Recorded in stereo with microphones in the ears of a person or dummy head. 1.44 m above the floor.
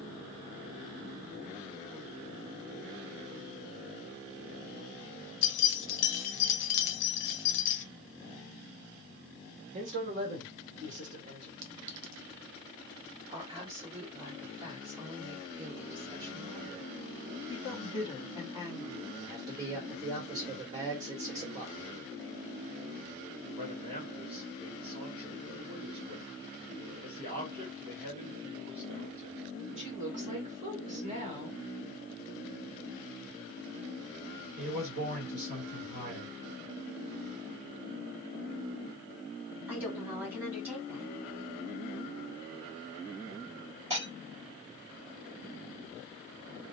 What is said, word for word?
Pinstone eleven, the assistant manager. Our absolute lack of facts only make creating discussion harder. He felt bitter and angry. Have to be up at the office for the bags at six o'clock. Running numbers is actually what is work. It's the object of the heaven was not. She looks like folks now. He was born to something higher. I don't know how I can undertake that.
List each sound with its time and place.
5.4 s keys jangling: 60° left (ahead or behind), 0.6 m
9.7 s a man speaking: 30° right (ahead or behind), 1.4 m
11.6 s a clink: 65° right (ahead or behind), 0.7 m
13.3 s a woman speaking: 20° right (ahead or behind), 1.9 m
17.5 s a woman speaking: 30° left (ahead or behind), 1.0 m
19.2 s a man speaking: 15° right (ahead or behind), 2 m
23.6 s a man speaking: 30° right (ahead or behind), 2 m
29.8 s a woman speaking: 30° right (ahead or behind), 1.5 m
34.6 s a man speaking: 40° right (ahead or behind), 2 m
39.7 s a woman speaking: 5° right (ahead or behind), 2 m
43.9 s breaking glass: 25° right (ahead or behind), 2 m